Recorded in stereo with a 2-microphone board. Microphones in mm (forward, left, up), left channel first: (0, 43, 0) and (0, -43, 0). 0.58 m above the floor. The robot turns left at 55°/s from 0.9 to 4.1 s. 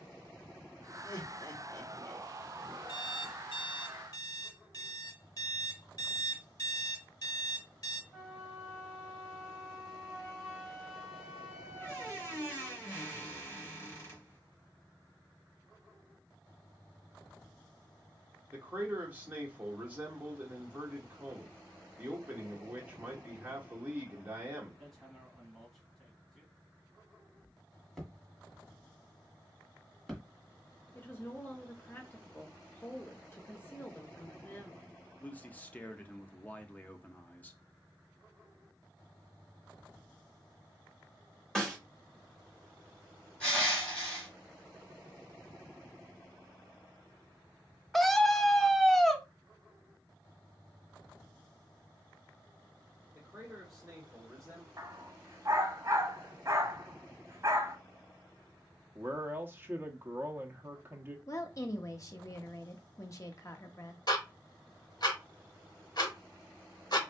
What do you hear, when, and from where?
1.1 s laughter: 50° left (ahead or behind), 1.4 m; by 2.2 s 20° left (ahead or behind), 1.4 m
2.9 s an alarm clock: 110° left, 0.8 m; by 8.0 s 45° left, 0.8 m
8.1 s a flute: 5° right (ahead or behind), 2.5 m
11.8 s a squeak: 30° left (ahead or behind), 2.5 m
18.5 s a man speaking: 20° right (ahead or behind), 1.7 m
24.8 s hammering: 5° left (ahead or behind), 1.7 m
30.9 s a woman speaking: 25° left (ahead or behind), 0.9 m
35.2 s a man speaking: 20° left (ahead or behind), 0.6 m
41.5 s a snare drum: 5° left (ahead or behind), 3 m
43.4 s crushing: 15° left (ahead or behind), 3.5 m
47.9 s a scream: centre (ahead or behind), 0.7 m
53.1 s a man speaking: centre (ahead or behind), 1.7 m
54.8 s a dog barking: 35° right (ahead or behind), 1.1 m
59.0 s a man speaking: 25° right (ahead or behind), 0.8 m
61.3 s a woman speaking: 40° left (ahead or behind), 0.8 m
64.1 s ticking: 55° left (ahead or behind), 1.0 m